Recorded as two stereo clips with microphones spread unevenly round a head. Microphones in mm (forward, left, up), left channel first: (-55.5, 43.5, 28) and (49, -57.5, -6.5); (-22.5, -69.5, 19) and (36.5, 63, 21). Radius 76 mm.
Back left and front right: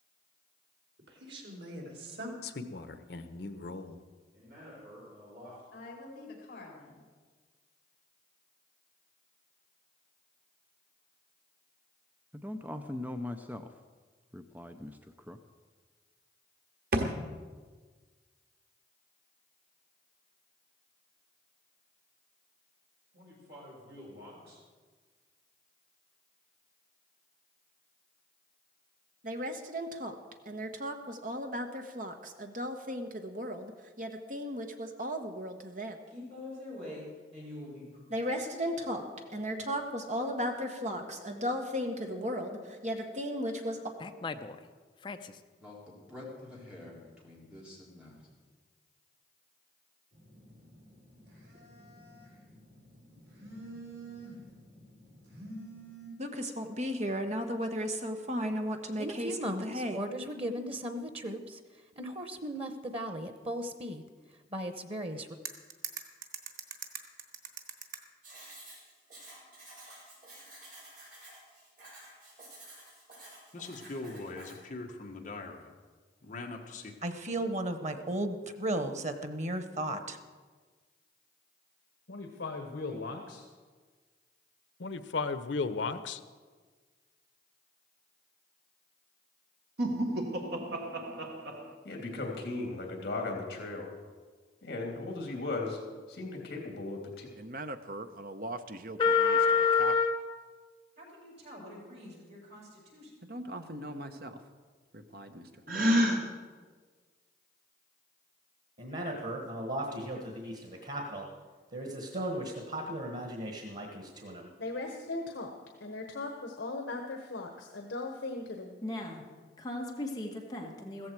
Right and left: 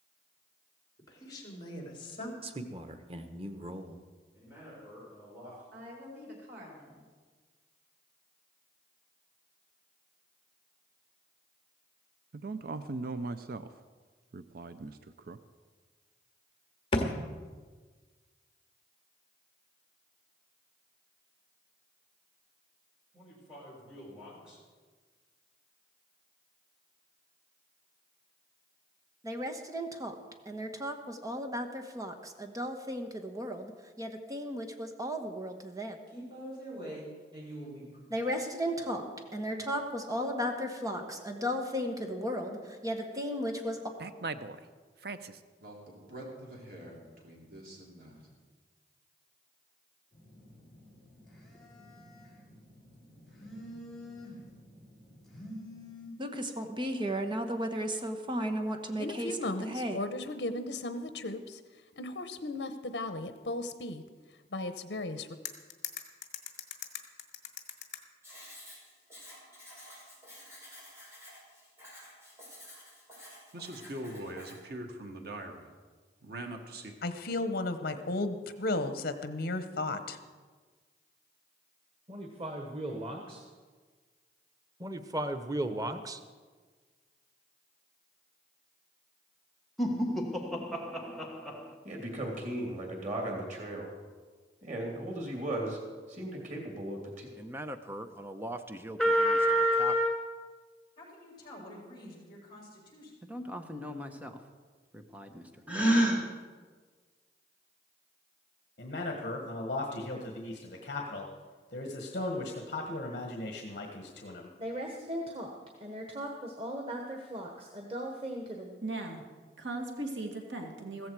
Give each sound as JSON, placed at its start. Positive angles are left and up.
{"t": 1.0, "sound": "a woman speaking", "azimuth_deg": -45, "distance_m": 4.0}
{"t": 2.4, "sound": "a man speaking", "azimuth_deg": 120, "distance_m": 1.0}
{"t": 4.3, "sound": "a man speaking", "azimuth_deg": -10, "distance_m": 5.5}
{"t": 5.7, "sound": "a woman speaking", "azimuth_deg": 100, "distance_m": 5.0}
{"t": 12.3, "sound": "a man speaking", "azimuth_deg": 40, "distance_m": 0.5}
{"t": 16.9, "sound": "a thud", "azimuth_deg": -65, "distance_m": 1.3}
{"t": 23.1, "sound": "a man speaking", "azimuth_deg": -20, "distance_m": 7.0}
{"t": 29.2, "sound": "a woman speaking", "azimuth_deg": 0, "distance_m": 1.2}
{"t": 36.1, "sound": "a woman speaking", "azimuth_deg": 5, "distance_m": 7.5}
{"t": 38.1, "sound": "a woman speaking", "azimuth_deg": 0, "distance_m": 1.8}
{"t": 44.0, "sound": "a man speaking", "azimuth_deg": 85, "distance_m": 0.7}
{"t": 45.6, "sound": "a man speaking", "azimuth_deg": 40, "distance_m": 4.0}
{"t": 50.1, "sound": "a phone buzzing", "azimuth_deg": -25, "distance_m": 4.5}
{"t": 56.2, "sound": "a woman speaking", "azimuth_deg": 5, "distance_m": 1.3}
{"t": 59.0, "sound": "a woman speaking", "azimuth_deg": -100, "distance_m": 0.8}
{"t": 65.5, "sound": "cutlery clinking", "azimuth_deg": -80, "distance_m": 1.3}
{"t": 68.2, "sound": "writing", "azimuth_deg": -5, "distance_m": 6.5}
{"t": 73.5, "sound": "a man speaking", "azimuth_deg": 90, "distance_m": 1.7}
{"t": 77.0, "sound": "a woman speaking", "azimuth_deg": -90, "distance_m": 1.1}
{"t": 82.1, "sound": "a man speaking", "azimuth_deg": 120, "distance_m": 1.3}
{"t": 84.8, "sound": "a man speaking", "azimuth_deg": 135, "distance_m": 0.8}
{"t": 89.8, "sound": "laughter", "azimuth_deg": -25, "distance_m": 1.3}
{"t": 91.8, "sound": "a man speaking", "azimuth_deg": 110, "distance_m": 3.0}
{"t": 97.4, "sound": "a man speaking", "azimuth_deg": -5, "distance_m": 0.7}
{"t": 99.0, "sound": "a trumpet", "azimuth_deg": 150, "distance_m": 1.5}
{"t": 101.0, "sound": "a woman speaking", "azimuth_deg": -50, "distance_m": 6.5}
{"t": 103.2, "sound": "a man speaking", "azimuth_deg": -15, "distance_m": 1.1}
{"t": 105.7, "sound": "a gasp", "azimuth_deg": -15, "distance_m": 2.5}
{"t": 108.8, "sound": "a man speaking", "azimuth_deg": -75, "distance_m": 1.5}
{"t": 114.6, "sound": "a woman speaking", "azimuth_deg": 120, "distance_m": 1.3}
{"t": 118.8, "sound": "a woman speaking", "azimuth_deg": 70, "distance_m": 2.0}